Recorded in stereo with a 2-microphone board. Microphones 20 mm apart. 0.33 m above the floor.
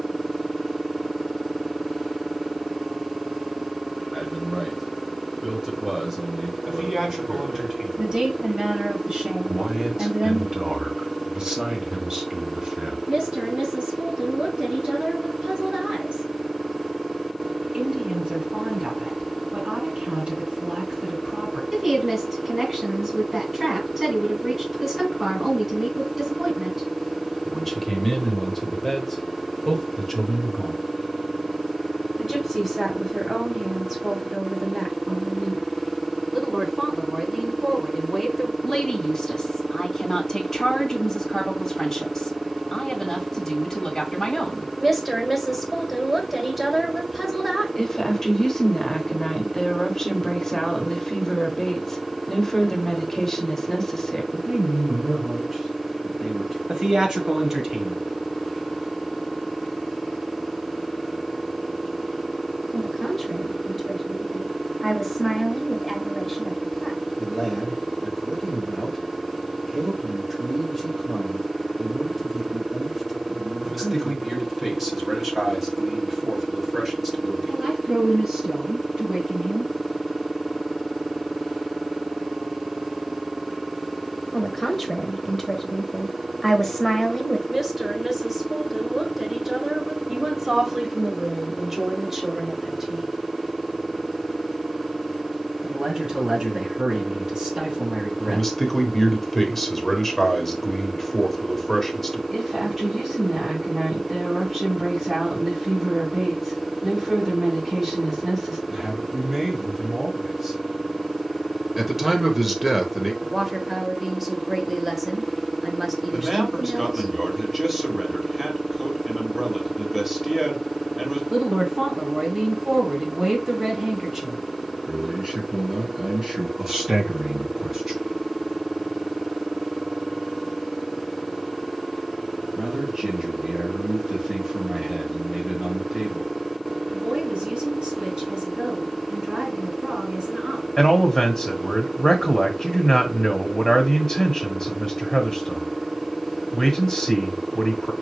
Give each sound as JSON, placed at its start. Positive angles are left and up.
{"t": 4.1, "sound": "a man speaking", "side_deg": -20, "distance_m": 1.1}
{"t": 6.7, "sound": "a man speaking", "side_deg": -25, "distance_m": 3.5}
{"t": 8.0, "sound": "a woman speaking", "side_deg": -50, "distance_m": 2.0}
{"t": 9.4, "sound": "a man speaking", "side_deg": -40, "distance_m": 1.5}
{"t": 13.1, "sound": "a woman speaking", "side_deg": -60, "distance_m": 3.0}
{"t": 17.7, "sound": "a woman speaking", "side_deg": -55, "distance_m": 4.0}
{"t": 21.7, "sound": "a woman speaking", "side_deg": -15, "distance_m": 2.5}
{"t": 27.4, "sound": "a man speaking", "side_deg": 10, "distance_m": 1.0}
{"t": 32.2, "sound": "a woman speaking", "side_deg": -10, "distance_m": 2.5}
{"t": 36.3, "sound": "a woman speaking", "side_deg": -5, "distance_m": 0.9}
{"t": 38.6, "sound": "a woman speaking", "side_deg": 15, "distance_m": 2.0}
{"t": 44.8, "sound": "a woman speaking", "side_deg": -5, "distance_m": 1.8}
{"t": 47.8, "sound": "a woman speaking", "side_deg": 25, "distance_m": 0.9}
{"t": 54.3, "sound": "a man speaking", "side_deg": -10, "distance_m": 2.5}
{"t": 56.7, "sound": "a man speaking", "side_deg": -30, "distance_m": 1.5}
{"t": 62.7, "sound": "a woman speaking", "side_deg": 10, "distance_m": 1.7}
{"t": 67.2, "sound": "a man speaking", "side_deg": -10, "distance_m": 1.3}
{"t": 73.6, "sound": "a man speaking", "side_deg": -10, "distance_m": 2.0}
{"t": 77.5, "sound": "a woman speaking", "side_deg": -20, "distance_m": 3.5}
{"t": 84.3, "sound": "a woman speaking", "side_deg": 10, "distance_m": 1.0}
{"t": 87.5, "sound": "a woman speaking", "side_deg": -15, "distance_m": 0.9}
{"t": 90.1, "sound": "a woman speaking", "side_deg": -20, "distance_m": 1.5}
{"t": 95.6, "sound": "a man speaking", "side_deg": -35, "distance_m": 2.5}
{"t": 98.3, "sound": "a man speaking", "side_deg": 15, "distance_m": 1.0}
{"t": 102.3, "sound": "a woman speaking", "side_deg": -20, "distance_m": 2.5}
{"t": 108.7, "sound": "a man speaking", "side_deg": -10, "distance_m": 1.7}
{"t": 111.8, "sound": "a man speaking", "side_deg": -15, "distance_m": 0.9}
{"t": 113.2, "sound": "a woman speaking", "side_deg": -10, "distance_m": 0.9}
{"t": 116.1, "sound": "a man speaking", "side_deg": -10, "distance_m": 1.5}
{"t": 121.3, "sound": "a woman speaking", "side_deg": -20, "distance_m": 1.6}
{"t": 124.9, "sound": "a man speaking", "side_deg": -25, "distance_m": 4.0}
{"t": 126.6, "sound": "a man speaking", "side_deg": -15, "distance_m": 3.0}
{"t": 132.6, "sound": "a man speaking", "side_deg": -30, "distance_m": 2.0}
{"t": 136.9, "sound": "a woman speaking", "side_deg": -55, "distance_m": 4.0}
{"t": 140.8, "sound": "a man speaking", "side_deg": 20, "distance_m": 1.1}